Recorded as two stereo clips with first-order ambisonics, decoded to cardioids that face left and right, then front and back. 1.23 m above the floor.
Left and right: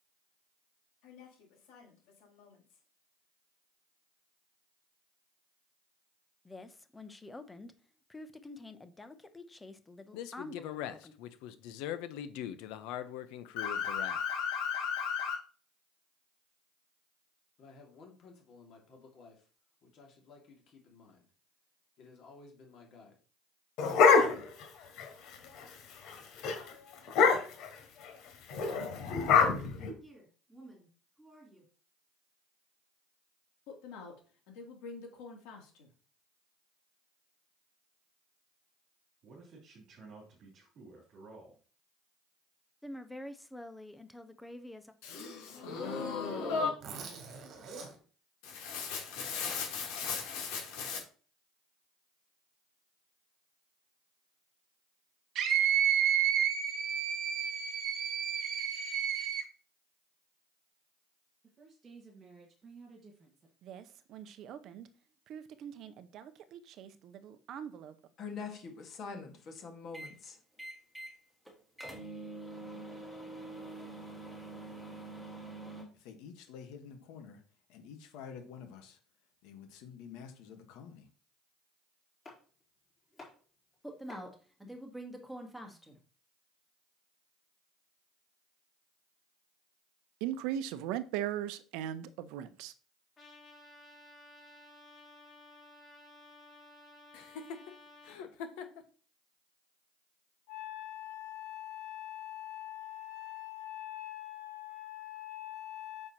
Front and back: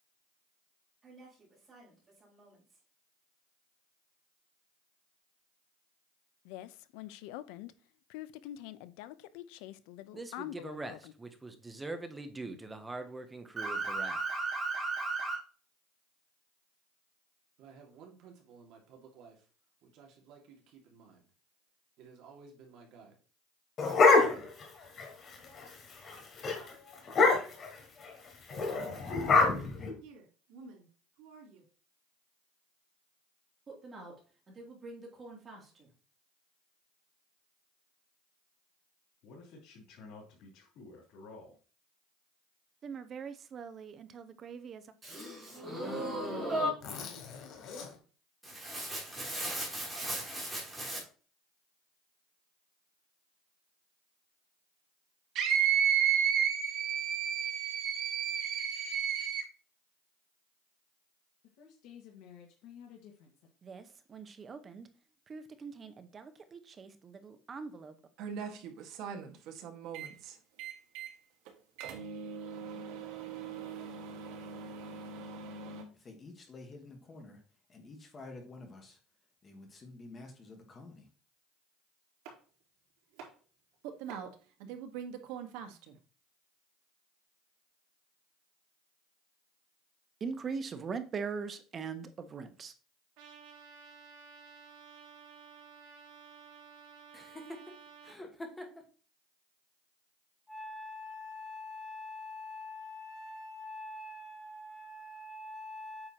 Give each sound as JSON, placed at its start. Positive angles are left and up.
{"t": 1.0, "sound": "a woman speaking", "azimuth_deg": 110, "distance_m": 5.0}
{"t": 6.5, "sound": "a woman speaking", "azimuth_deg": 10, "distance_m": 0.7}
{"t": 10.1, "sound": "a man speaking", "azimuth_deg": 100, "distance_m": 0.9}
{"t": 13.6, "sound": "an alarm", "azimuth_deg": 110, "distance_m": 2.5}
{"t": 17.6, "sound": "a man speaking", "azimuth_deg": 140, "distance_m": 2.5}
{"t": 23.8, "sound": "a dog barking", "azimuth_deg": 60, "distance_m": 1.8}
{"t": 30.0, "sound": "a woman speaking", "azimuth_deg": 180, "distance_m": 3.5}
{"t": 33.7, "sound": "a woman speaking", "azimuth_deg": 110, "distance_m": 3.0}
{"t": 39.2, "sound": "a man speaking", "azimuth_deg": -35, "distance_m": 3.5}
{"t": 42.8, "sound": "a woman speaking", "azimuth_deg": 170, "distance_m": 0.6}
{"t": 45.0, "sound": "a gasp", "azimuth_deg": 100, "distance_m": 4.0}
{"t": 46.8, "sound": "a zipper", "azimuth_deg": -40, "distance_m": 2.5}
{"t": 48.4, "sound": "tearing paper", "azimuth_deg": 95, "distance_m": 3.5}
{"t": 55.4, "sound": "a scream", "azimuth_deg": -140, "distance_m": 0.9}
{"t": 61.4, "sound": "a woman speaking", "azimuth_deg": -15, "distance_m": 1.8}
{"t": 63.6, "sound": "a woman speaking", "azimuth_deg": -120, "distance_m": 0.7}
{"t": 68.2, "sound": "a woman speaking", "azimuth_deg": 145, "distance_m": 1.9}
{"t": 69.9, "sound": "a microwave", "azimuth_deg": 180, "distance_m": 1.9}
{"t": 75.9, "sound": "a man speaking", "azimuth_deg": 70, "distance_m": 1.5}
{"t": 82.2, "sound": "chopping", "azimuth_deg": 160, "distance_m": 3.5}
{"t": 83.8, "sound": "a woman speaking", "azimuth_deg": 175, "distance_m": 1.6}
{"t": 90.2, "sound": "a man speaking", "azimuth_deg": -115, "distance_m": 0.7}
{"t": 93.2, "sound": "a trumpet", "azimuth_deg": 160, "distance_m": 1.9}
{"t": 97.1, "sound": "laughter", "azimuth_deg": 80, "distance_m": 1.6}
{"t": 100.5, "sound": "a flute", "azimuth_deg": 80, "distance_m": 2.0}